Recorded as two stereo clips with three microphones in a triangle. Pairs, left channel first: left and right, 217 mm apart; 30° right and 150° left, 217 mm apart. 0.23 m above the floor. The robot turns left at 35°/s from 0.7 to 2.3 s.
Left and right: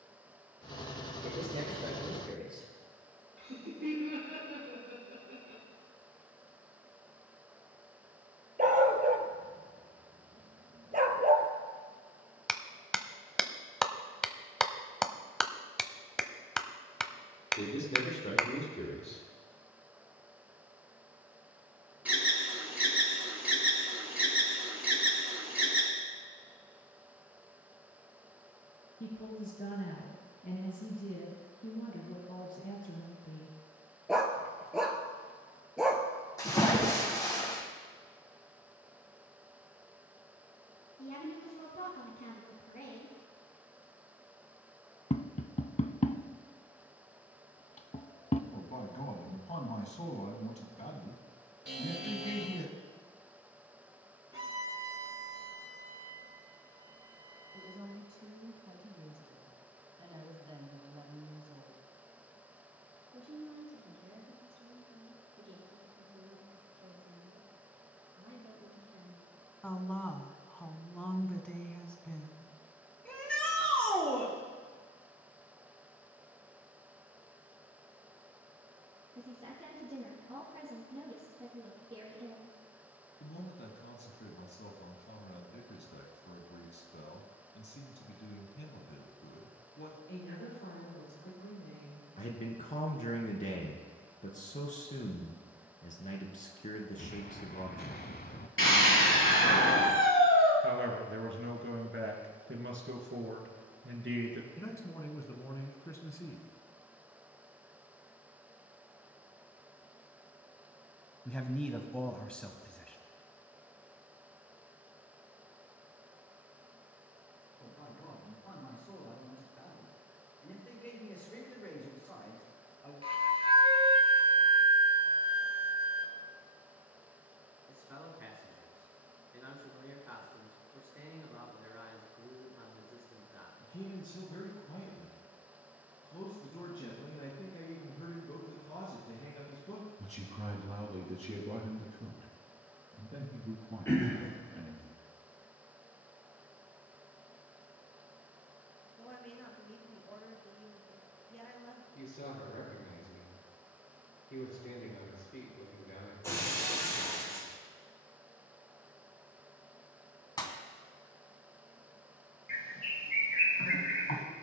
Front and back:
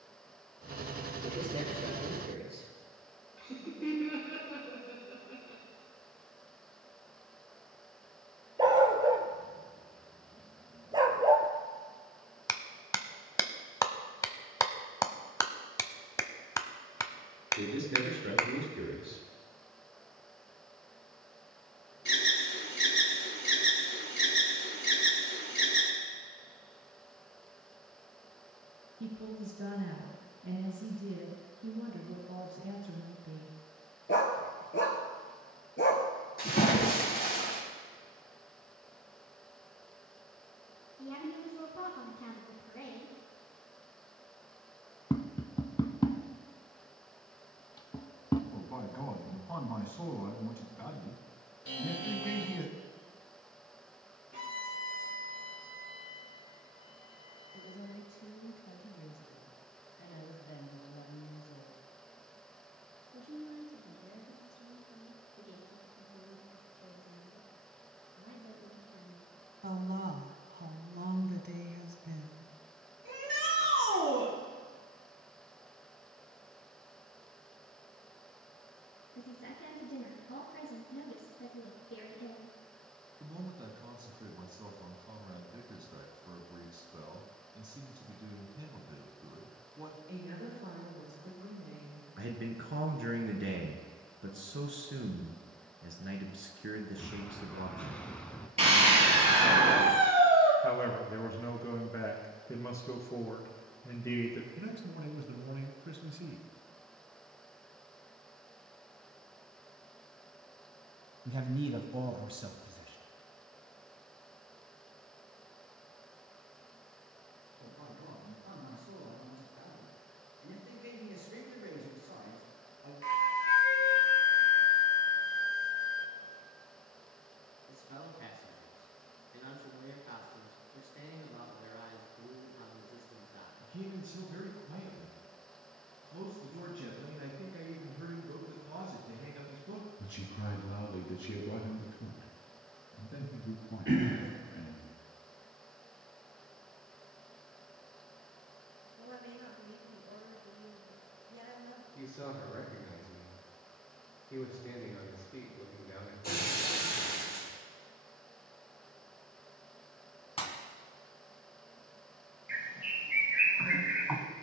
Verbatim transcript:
They just never showed any spirits. They just never struck any spirits. He pulled his gun out, and as he did, he wondered what Barb's answer might be. The avenue was roped off on account of the parade. Oh, by God, and upon my soul, I don't want it badly. Every way here. It was only two and twenty years ago, and I was then eleven years old. Would you mind if we read the testimony from the gatekeeper for who chose another? I bet we can find Allah, how long the day has been. No! As he sat down to dinner, all present noticed that he looked very ill. The moment I concentrated myself on Comrade Bickersdyke for a brief spell, and seemed to be doing him a bit of good. What another friend was quickly named. I had been calm during the day, but so soon as night obscured the shapes of watchmen. However, there was no going back. They must go forward. Indeed, the, the next morning was the morning of Christmas Eve. We have need of all our self-possession. Oh, by God, and upon my soul, I don't want it badly. And if they bade me a scrape the razor besides, I would... His fellow passengers, in unfamiliar costumes, were standing about with their eyes glued on the distant dock. He came in so very quietly. Closed the door gently, and I think I even heard him go to the closet to hang up his book. And she cried loudly that she had brought him the coat. And then he grew quiet and... Though I may not believe the order of the universe, yet I love you. You saw her recognize me. He was standing on his feet, looking down at her.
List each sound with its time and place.
1.2 s a man speaking: 140° right, 5.5 m; by 2.7 s 175° right, 5.5 m
3.4 s laughter: 115° right, 4.5 m
8.6 s a dog barking: 140° right, 1.2 m
12.5 s a clap: 10° left, 0.7 m
17.6 s a man speaking: 145° left, 4.5 m
22.1 s an alarm: 10° right, 3.5 m
29.0 s a woman speaking: 135° left, 2.5 m
34.1 s a dog barking: 5° right, 1.6 m
36.4 s a splash: 15° left, 3.5 m
41.0 s a woman speaking: 45° left, 1.8 m
45.1 s tapping: 35° left, 0.6 m
48.5 s a man speaking: 45° left, 2 m
51.6 s a buzzer: 50° right, 0.8 m
54.3 s a violin: 160° right, 4.5 m
57.5 s a woman speaking: 30° right, 2.5 m
63.1 s a woman speaking: 155° right, 5.5 m
69.6 s a woman speaking: 175° left, 1.5 m
73.0 s a shout: 175° left, 5.5 m
79.1 s a woman speaking: 25° right, 3 m
83.2 s a man speaking: 85° left, 2.5 m
90.1 s a woman speaking: 115° left, 6.5 m
92.2 s a man speaking: 140° left, 2.5 m
97.0 s an explosion: 50° left, 1.0 m
98.6 s a scream: 90° left, 4 m
100.6 s a man speaking: 105° right, 3 m
104.6 s a man speaking: 165° left, 1.9 m
111.2 s a man speaking: 170° left, 1.0 m
117.6 s a man speaking: 170° left, 5 m
123.0 s a flute: 25° right, 1.0 m
127.7 s a man speaking: 170° right, 4 m
133.6 s a man speaking: 155° left, 3 m
140.0 s a man speaking: 40° right, 3 m
143.8 s throat clearing: 170° left, 5.5 m
149.0 s a woman speaking: 175° left, 4 m
151.9 s a man speaking: 50° left, 4.5 m
156.2 s breaking glass: 10° left, 3 m
160.4 s a pop: 25° left, 1.8 m
162.5 s a bird: 70° left, 2 m